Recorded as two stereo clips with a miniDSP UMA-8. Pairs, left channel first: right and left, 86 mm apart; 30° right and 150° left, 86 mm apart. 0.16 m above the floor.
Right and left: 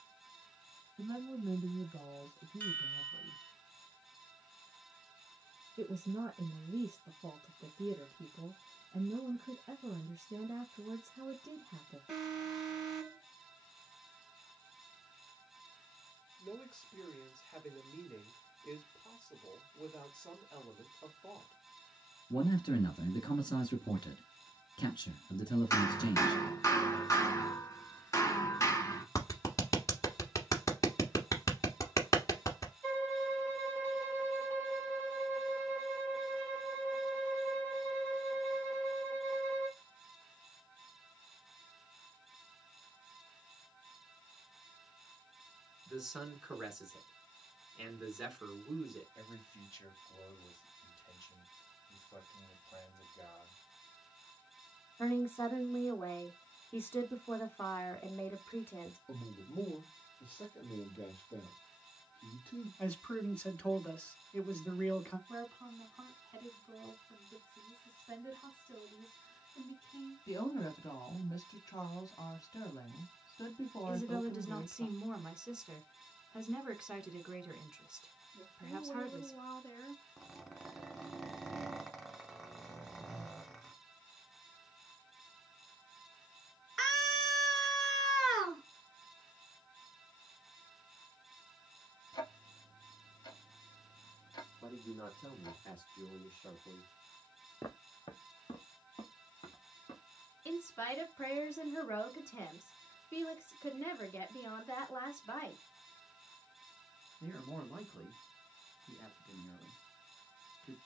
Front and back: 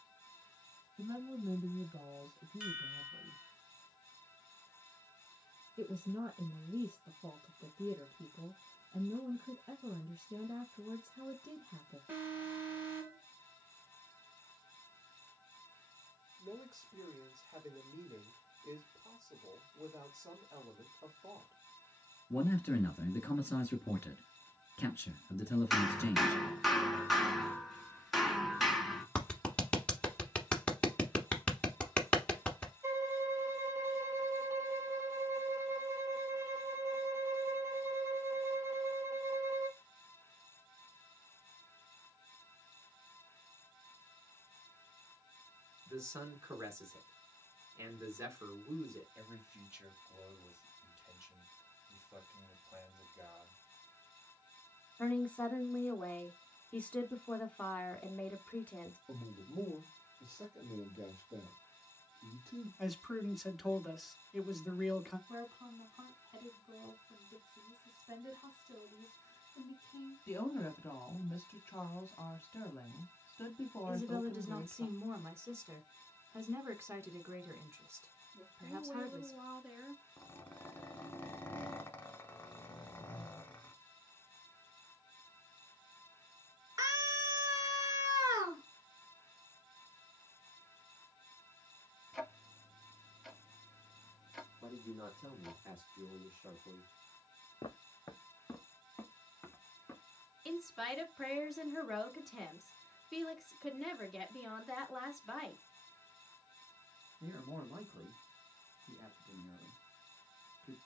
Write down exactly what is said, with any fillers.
The men were mending the dolls very badly. It was not in the least the fault of the theater people, and no one could ever understand afterwards how it did happen. No experience having a meaning is possible without some element of thought. One after another, the commissars reported. Capture of the telephone exchange. The sun caresses it, and the zephyr woos it. Every feature glowed with intention, reflecting the plans of God. Turning suddenly away, he stood before the fire and made a pretense. A moment more, the second man dashed out. He too. As Prudence had told us, it was the real con- Whereupon the hot-headed girl from Dixie suspended hostilities and became... The owner of it all, Mister Charles R. Sterling, stood before... Isabella does not seem more my sister, has never excited a greater interest. We'll Perhaps wait hardly... a little while there. Why did you not tell me? Asked Julia sharply. In spite of prayers and heroic attempts, Felix could never get beyond that last bite. They are more likely, he added demurely, to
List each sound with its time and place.
1.0 s a woman speaking: 140° left, 1.5 m
2.6 s a chime: 140° right, 1.3 m
5.8 s a woman speaking: 125° left, 1.7 m
12.1 s an alarm: 175° left, 2.5 m
16.4 s a man speaking: 170° right, 2.5 m
22.3 s a man speaking: 90° right, 1.8 m
25.7 s hammering: 125° right, 1.3 m
29.1 s a clap: 100° right, 1.2 m
32.8 s a violin: 150° right, 3.5 m
45.9 s a man speaking: 175° left, 1.7 m
49.1 s a man speaking: 135° right, 3.5 m
55.0 s a woman speaking: 80° right, 1.1 m
59.1 s a man speaking: 155° right, 3 m
62.8 s a man speaking: 125° right, 1.1 m
65.3 s a woman speaking: 145° left, 2 m
70.3 s a woman speaking: 80° right, 1.3 m
73.9 s a woman speaking: 165° left, 1.3 m
78.3 s a woman speaking: 140° right, 1.9 m
80.2 s a zipper: straight ahead, 0.9 m
86.8 s a scream: 175° right, 2.5 m
92.1 s ticking: 125° right, 1.2 m
94.6 s a man speaking: 160° right, 1.9 m
97.6 s footsteps: 35° right, 0.7 m; by 100.0 s 110° right, 3 m
100.5 s a woman speaking: 120° right, 1.6 m
107.2 s a man speaking: 170° right, 1.6 m